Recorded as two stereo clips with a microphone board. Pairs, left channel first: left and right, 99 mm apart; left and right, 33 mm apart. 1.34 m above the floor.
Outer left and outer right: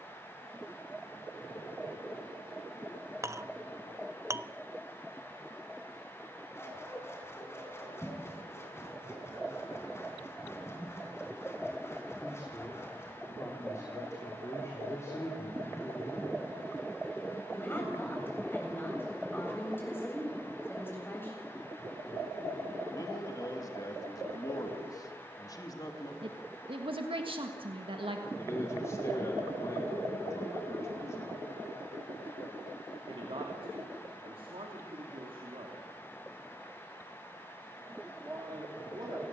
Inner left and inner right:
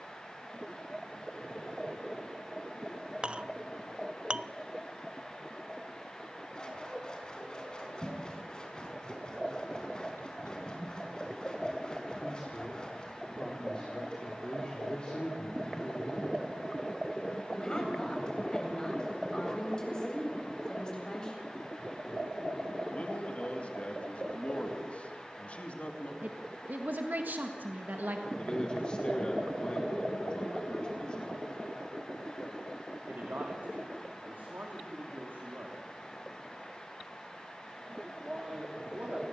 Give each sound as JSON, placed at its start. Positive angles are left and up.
{"t": 3.2, "sound": "a clink", "side_deg": -30, "distance_m": 0.5}
{"t": 6.5, "sound": "scissors", "side_deg": 25, "distance_m": 4.5}
{"t": 12.2, "sound": "a man speaking", "side_deg": 30, "distance_m": 3.0}
{"t": 17.5, "sound": "a woman speaking", "side_deg": 20, "distance_m": 7.5}
{"t": 22.9, "sound": "a man speaking", "side_deg": 40, "distance_m": 2.5}
{"t": 26.2, "sound": "a woman speaking", "side_deg": -60, "distance_m": 1.6}
{"t": 28.4, "sound": "a man speaking", "side_deg": 30, "distance_m": 1.8}
{"t": 33.1, "sound": "a man speaking", "side_deg": -60, "distance_m": 3.0}
{"t": 38.2, "sound": "a man speaking", "side_deg": -45, "distance_m": 3.5}